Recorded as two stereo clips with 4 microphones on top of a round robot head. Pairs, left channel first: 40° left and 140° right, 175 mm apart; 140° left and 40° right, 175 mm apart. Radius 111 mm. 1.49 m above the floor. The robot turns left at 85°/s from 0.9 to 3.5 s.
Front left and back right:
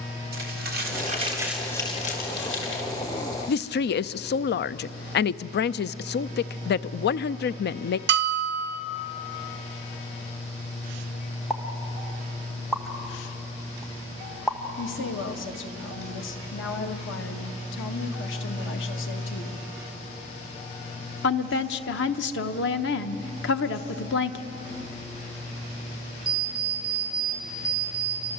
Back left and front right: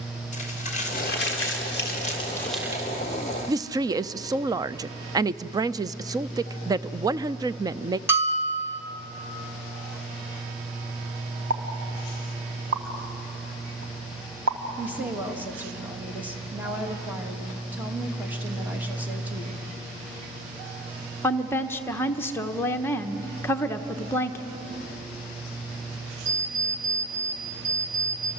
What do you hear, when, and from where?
0.3 s crumpling: 170° right, 3.5 m; by 2.8 s 25° left, 3.5 m
3.5 s a woman speaking: 30° left, 0.5 m
8.1 s a bell: 120° right, 0.9 m
11.5 s a pop: 50° right, 1.9 m
14.8 s a woman speaking: 40° left, 2 m
21.2 s a woman speaking: 60° left, 0.9 m
26.2 s an alarm clock: 75° right, 3 m